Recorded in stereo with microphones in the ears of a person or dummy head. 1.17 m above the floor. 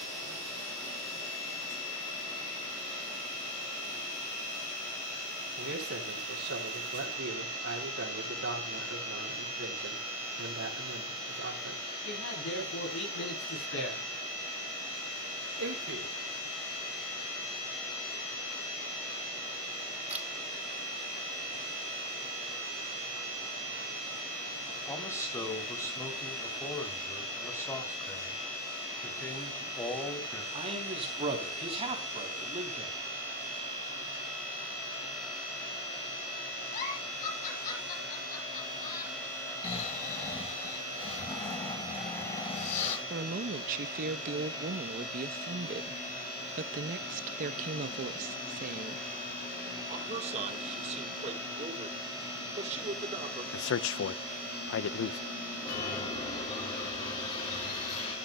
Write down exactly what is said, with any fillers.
In your sentence is shown with what view I regarded the dogma of non-intervention when that amendment was offered. You had therefore eight minutes to spare. Thank you. On the stove was smoking a porringer in a saucepan containing all that I am his brother, his half-brother, Lincoln. For a moment she feared the old woman would be offended, but the next there came a voice saying, on her side she seemed quite bewildered, but she looked about her and searched for it. Pried it loose.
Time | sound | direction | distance
5.6 | a man speaking | 80° right | 3.5 m
12.1 | a man speaking | 85° left | 8.5 m
15.6 | a man speaking | 85° right | 4 m
20.1 | a camera shutter | 10° right (ahead or behind) | 3 m
24.9 | a man speaking | 15° left (ahead or behind) | 3.5 m
30.5 | a man speaking | 30° right (ahead or behind) | 3.5 m
36.7 | a giggle | 45° left (ahead or behind) | 7.5 m
39.6 | snoring | 30° left (ahead or behind) | 5.5 m
43.1 | a woman speaking | 55° right (ahead or behind) | 0.9 m
49.9 | a man speaking | 45° right (ahead or behind) | 3 m
53.5 | a man speaking | 70° left (ahead or behind) | 0.6 m
55.6 | a chime | 30° left (ahead or behind) | 6 m